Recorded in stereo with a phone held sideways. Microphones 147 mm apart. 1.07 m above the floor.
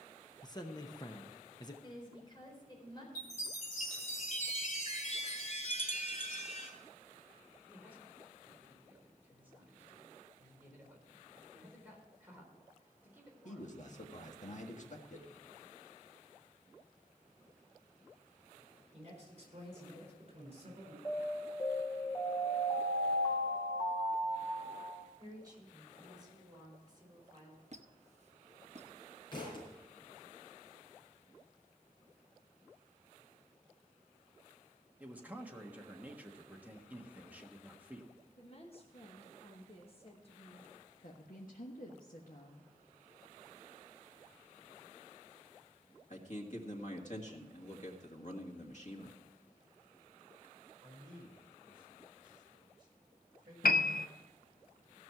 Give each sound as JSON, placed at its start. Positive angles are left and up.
{"t": 0.4, "sound": "a man speaking", "side_deg": 30, "distance_m": 0.9}
{"t": 1.8, "sound": "a woman speaking", "side_deg": 30, "distance_m": 4.0}
{"t": 3.1, "sound": "a chime", "side_deg": 50, "distance_m": 3.0}
{"t": 5.7, "sound": "a bell", "side_deg": -30, "distance_m": 0.6}
{"t": 7.7, "sound": "a man speaking", "side_deg": -15, "distance_m": 4.0}
{"t": 13.4, "sound": "a man speaking", "side_deg": 55, "distance_m": 1.7}
{"t": 18.9, "sound": "a man speaking", "side_deg": -45, "distance_m": 5.0}
{"t": 21.1, "sound": "an alarm", "side_deg": 25, "distance_m": 1.9}
{"t": 25.2, "sound": "a woman speaking", "side_deg": -25, "distance_m": 6.0}
{"t": 27.7, "sound": "a squeak", "side_deg": -50, "distance_m": 0.8}
{"t": 29.3, "sound": "a thud", "side_deg": 30, "distance_m": 4.0}
{"t": 35.0, "sound": "a man speaking", "side_deg": -10, "distance_m": 1.3}
{"t": 38.4, "sound": "a woman speaking", "side_deg": 40, "distance_m": 1.3}
{"t": 41.0, "sound": "a woman speaking", "side_deg": 70, "distance_m": 1.3}
{"t": 46.1, "sound": "a man speaking", "side_deg": 55, "distance_m": 1.9}
{"t": 50.8, "sound": "a man speaking", "side_deg": -30, "distance_m": 5.0}
{"t": 53.6, "sound": "a piano", "side_deg": 80, "distance_m": 0.6}